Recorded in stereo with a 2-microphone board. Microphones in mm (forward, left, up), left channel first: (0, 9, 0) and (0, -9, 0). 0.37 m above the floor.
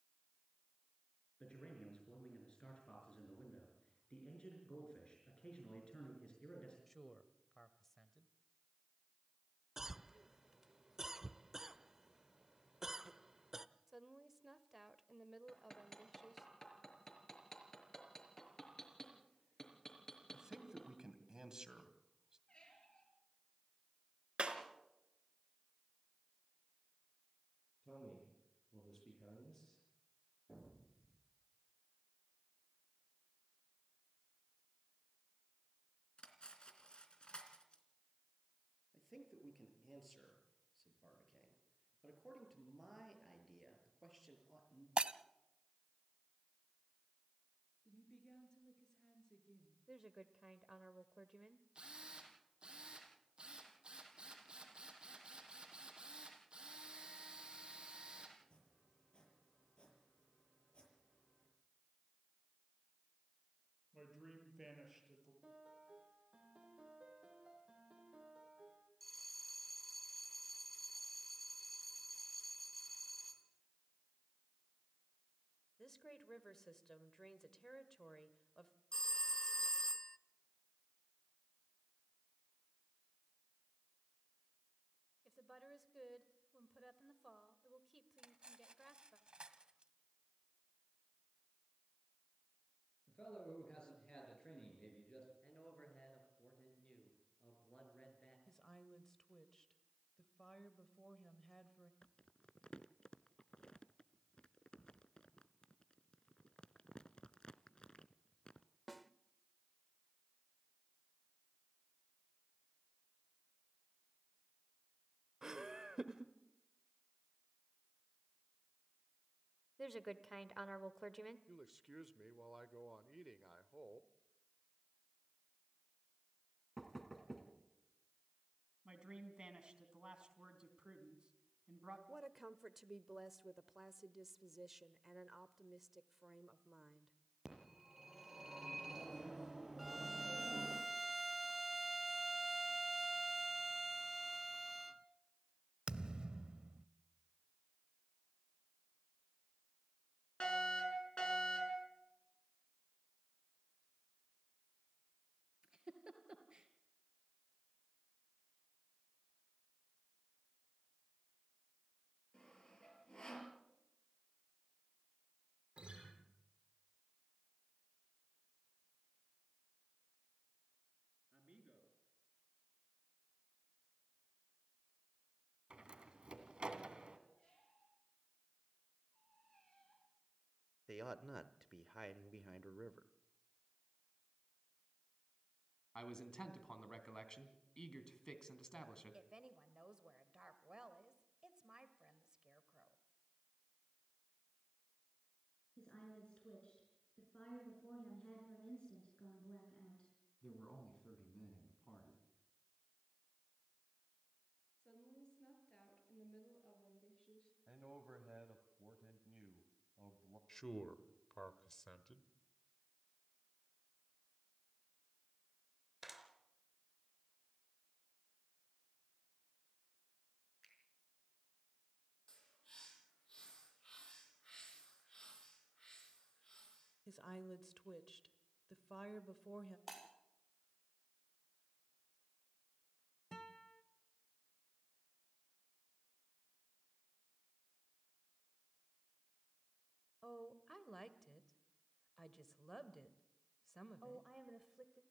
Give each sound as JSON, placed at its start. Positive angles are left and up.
{"t": 1.4, "sound": "a man speaking", "side_deg": 65, "distance_m": 6.0}
{"t": 6.9, "sound": "a man speaking", "side_deg": 15, "distance_m": 1.2}
{"t": 9.8, "sound": "a cough", "side_deg": -25, "distance_m": 0.9}
{"t": 13.9, "sound": "a woman speaking", "side_deg": -15, "distance_m": 1.0}
{"t": 15.5, "sound": "hammering", "side_deg": 25, "distance_m": 5.0}
{"t": 20.3, "sound": "a man speaking", "side_deg": -40, "distance_m": 2.5}
{"t": 22.5, "sound": "a squeak", "side_deg": 65, "distance_m": 4.5}
{"t": 24.4, "sound": "breaking glass", "side_deg": -75, "distance_m": 3.5}
{"t": 27.8, "sound": "a man speaking", "side_deg": 25, "distance_m": 7.5}
{"t": 30.5, "sound": "an explosion", "side_deg": 15, "distance_m": 8.0}
{"t": 36.2, "sound": "cutlery clinking", "side_deg": 70, "distance_m": 3.0}
{"t": 38.9, "sound": "a man speaking", "side_deg": 5, "distance_m": 6.0}
{"t": 45.0, "sound": "breaking glass", "side_deg": -70, "distance_m": 0.7}
{"t": 47.9, "sound": "a woman speaking", "side_deg": 45, "distance_m": 6.0}
{"t": 49.9, "sound": "a woman speaking", "side_deg": -30, "distance_m": 1.0}
{"t": 51.8, "sound": "a drill", "side_deg": -60, "distance_m": 5.5}
{"t": 58.4, "sound": "chopping", "side_deg": 70, "distance_m": 7.0}
{"t": 63.9, "sound": "a man speaking", "side_deg": -10, "distance_m": 7.5}
{"t": 65.4, "sound": "a piano", "side_deg": -50, "distance_m": 4.5}
{"t": 69.0, "sound": "a bell", "side_deg": 5, "distance_m": 3.0}
{"t": 75.8, "sound": "a woman speaking", "side_deg": 25, "distance_m": 1.6}
{"t": 78.9, "sound": "a phone ringing", "side_deg": 45, "distance_m": 0.9}
{"t": 85.2, "sound": "a woman speaking", "side_deg": -5, "distance_m": 1.6}
{"t": 88.2, "sound": "cutlery clinking", "side_deg": -60, "distance_m": 1.6}
{"t": 93.1, "sound": "a man speaking", "side_deg": 70, "distance_m": 7.0}
{"t": 95.4, "sound": "a man speaking", "side_deg": 80, "distance_m": 7.0}
{"t": 98.5, "sound": "a woman speaking", "side_deg": 25, "distance_m": 1.8}
{"t": 102.0, "sound": "crumpling", "side_deg": 60, "distance_m": 0.6}
{"t": 108.9, "sound": "a snare drum", "side_deg": 5, "distance_m": 0.6}
{"t": 115.4, "sound": "laughter", "side_deg": -35, "distance_m": 1.0}
{"t": 119.8, "sound": "a woman speaking", "side_deg": 5, "distance_m": 1.1}
{"t": 121.5, "sound": "a man speaking", "side_deg": -10, "distance_m": 0.9}
{"t": 126.8, "sound": "knocking", "side_deg": 15, "distance_m": 3.0}
{"t": 128.8, "sound": "a man speaking", "side_deg": -50, "distance_m": 4.0}
{"t": 132.1, "sound": "a woman speaking", "side_deg": -15, "distance_m": 1.0}
{"t": 137.4, "sound": "a phone ringing", "side_deg": -25, "distance_m": 6.0}
{"t": 139.8, "sound": "a violin", "side_deg": 0, "distance_m": 0.9}
{"t": 145.9, "sound": "a thud", "side_deg": -65, "distance_m": 0.7}
{"t": 150.4, "sound": "a fire alarm", "side_deg": 65, "distance_m": 7.0}
{"t": 155.6, "sound": "a giggle", "side_deg": -60, "distance_m": 2.5}
{"t": 162.3, "sound": "sawing", "side_deg": 50, "distance_m": 5.5}
{"t": 165.8, "sound": "a guitar", "side_deg": -75, "distance_m": 5.5}
{"t": 171.3, "sound": "a man speaking", "side_deg": -70, "distance_m": 5.5}
{"t": 175.7, "sound": "a door slam", "side_deg": -70, "distance_m": 2.5}
{"t": 177.4, "sound": "a squeak", "side_deg": 75, "distance_m": 5.5}
{"t": 180.9, "sound": "a man speaking", "side_deg": -20, "distance_m": 0.8}
{"t": 185.9, "sound": "a man speaking", "side_deg": 40, "distance_m": 3.0}
{"t": 189.1, "sound": "a woman speaking", "side_deg": -45, "distance_m": 1.5}
{"t": 195.8, "sound": "a woman speaking", "side_deg": 70, "distance_m": 6.0}
{"t": 200.4, "sound": "a man speaking", "side_deg": 55, "distance_m": 4.5}
{"t": 204.8, "sound": "a woman speaking", "side_deg": 70, "distance_m": 6.0}
{"t": 207.7, "sound": "a man speaking", "side_deg": -50, "distance_m": 1.9}
{"t": 210.5, "sound": "a man speaking", "side_deg": 30, "distance_m": 1.3}
{"t": 216.0, "sound": "a clap", "side_deg": -10, "distance_m": 4.0}
{"t": 220.6, "sound": "a finger snap", "side_deg": 10, "distance_m": 5.0}
{"t": 222.3, "sound": "a bird", "side_deg": 40, "distance_m": 4.5}
{"t": 227.1, "sound": "a woman speaking", "side_deg": 15, "distance_m": 1.4}
{"t": 229.9, "sound": "breaking glass", "side_deg": 0, "distance_m": 6.0}
{"t": 233.3, "sound": "a guitar", "side_deg": 40, "distance_m": 1.1}
{"t": 240.2, "sound": "a woman speaking", "side_deg": 15, "distance_m": 1.4}
{"t": 244.0, "sound": "a woman speaking", "side_deg": -15, "distance_m": 1.4}